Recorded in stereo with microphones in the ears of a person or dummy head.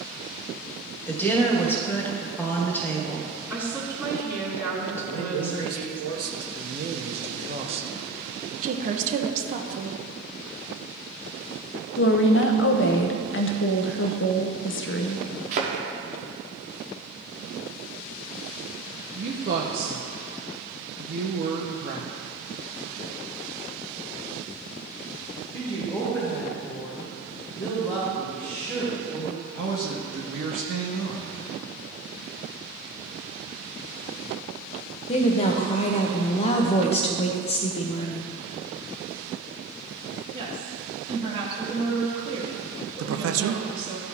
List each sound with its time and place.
1.1 s a woman speaking: 10° left (ahead or behind), 1.3 m
3.5 s a woman speaking: 15° right (ahead or behind), 1.8 m
5.0 s a man speaking: 75° right (ahead or behind), 1.5 m
6.5 s a man speaking: 30° right (ahead or behind), 0.6 m
8.6 s a woman speaking: 50° right (ahead or behind), 0.8 m
12.0 s a woman speaking: 60° left (ahead or behind), 0.7 m
15.5 s a thud: 45° right (ahead or behind), 1.1 m
19.1 s a woman speaking: 55° right (ahead or behind), 0.8 m
25.5 s a woman speaking: 15° left (ahead or behind), 1.6 m
29.5 s a man speaking: 60° right (ahead or behind), 1.8 m
35.1 s a woman speaking: 35° left (ahead or behind), 0.8 m
40.3 s a woman speaking: 35° right (ahead or behind), 1.7 m
43.0 s a man speaking: 80° right, 0.6 m